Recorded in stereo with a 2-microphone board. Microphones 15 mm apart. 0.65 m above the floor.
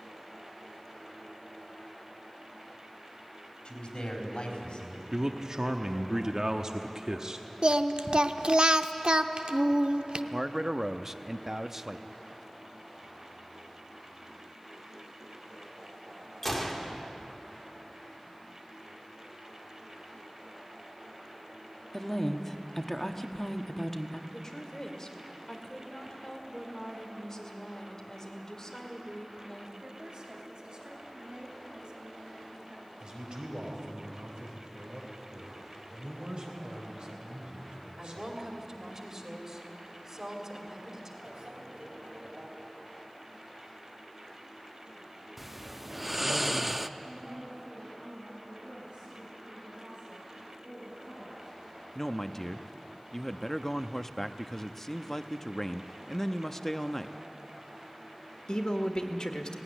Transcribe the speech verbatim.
She was there, lifeless. You looked charming and greeted Alice with a kiss. Then the glass kaput. Margaret arose and bowed slightly. At length, after occupying about an hour... The truth is, I could not help regarding Missus Wyatt as a decidedly lame person. As we drew off from the comfort of the laboratory, the worst part was that and one cup of tomato sauce, salt and pepper to taste. No, my dear, you had better go on horseback because it seems likely to rain, and then you must stay all night. Evil would be introduced.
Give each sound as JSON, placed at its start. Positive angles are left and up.
{"t": 3.6, "sound": "a man speaking", "side_deg": 70, "distance_m": 3.5}
{"t": 5.1, "sound": "a man speaking", "side_deg": -40, "distance_m": 0.9}
{"t": 7.6, "sound": "singing", "side_deg": -80, "distance_m": 0.6}
{"t": 10.3, "sound": "a man speaking", "side_deg": -25, "distance_m": 0.6}
{"t": 16.4, "sound": "a gunshot", "side_deg": 5, "distance_m": 2.0}
{"t": 21.9, "sound": "a woman speaking", "side_deg": 20, "distance_m": 1.0}
{"t": 24.3, "sound": "a woman speaking", "side_deg": 25, "distance_m": 2.5}
{"t": 29.8, "sound": "a woman speaking", "side_deg": -75, "distance_m": 4.0}
{"t": 33.0, "sound": "a man speaking", "side_deg": -70, "distance_m": 4.0}
{"t": 38.0, "sound": "a woman speaking", "side_deg": -30, "distance_m": 3.0}
{"t": 41.2, "sound": "a microwave", "side_deg": -65, "distance_m": 2.5}
{"t": 45.4, "sound": "snoring", "side_deg": -10, "distance_m": 0.5}
{"t": 47.0, "sound": "a woman speaking", "side_deg": -50, "distance_m": 9.5}
{"t": 52.0, "sound": "a man speaking", "side_deg": 20, "distance_m": 0.5}
{"t": 58.5, "sound": "a man speaking", "side_deg": 55, "distance_m": 1.5}